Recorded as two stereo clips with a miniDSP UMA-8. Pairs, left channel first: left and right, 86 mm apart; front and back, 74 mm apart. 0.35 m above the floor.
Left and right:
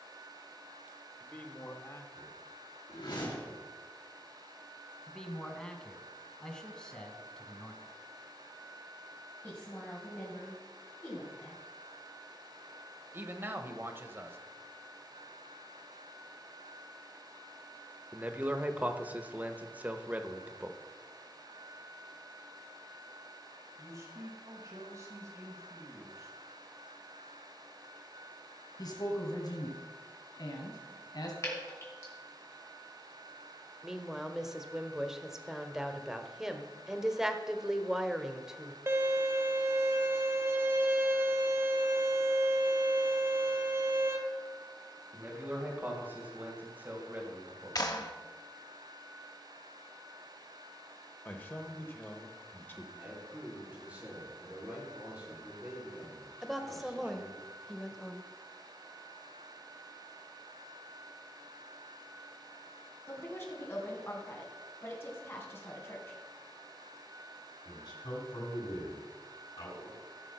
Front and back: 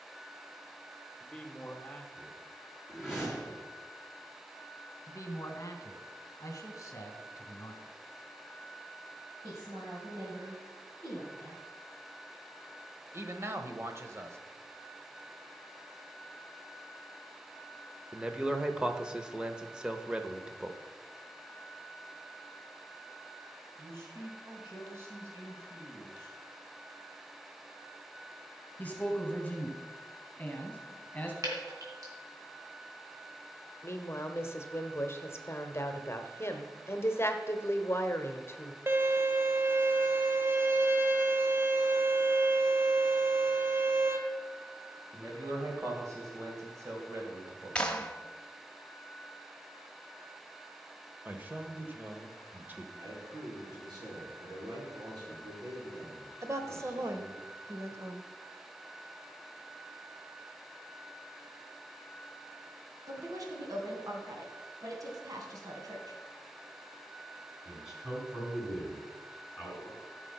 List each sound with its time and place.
1.2 s a man speaking: 45° left, 1.1 m; by 2.5 s 65° left, 1.9 m
2.9 s a whoosh: 100° left, 4 m
5.1 s a man speaking: 20° left, 1.4 m
9.4 s a woman speaking: 150° left, 2.5 m
13.1 s a man speaking: 145° right, 1.2 m
18.1 s a man speaking: 120° right, 0.8 m
23.8 s a man speaking: 130° right, 2.5 m
28.8 s a man speaking: 65° left, 3 m
31.4 s dripping: 145° left, 3 m
33.8 s a woman speaking: 10° right, 1.0 m
38.9 s a violin: 135° right, 1.2 m
45.1 s a man speaking: 150° right, 2.5 m
47.8 s a clap: 70° left, 1.2 m
51.2 s a man speaking: 135° left, 1.3 m
53.0 s a man speaking: 165° right, 5 m
56.4 s a woman speaking: 175° left, 1.1 m
63.1 s a woman speaking: 150° left, 2.5 m
67.7 s a man speaking: 95° left, 4 m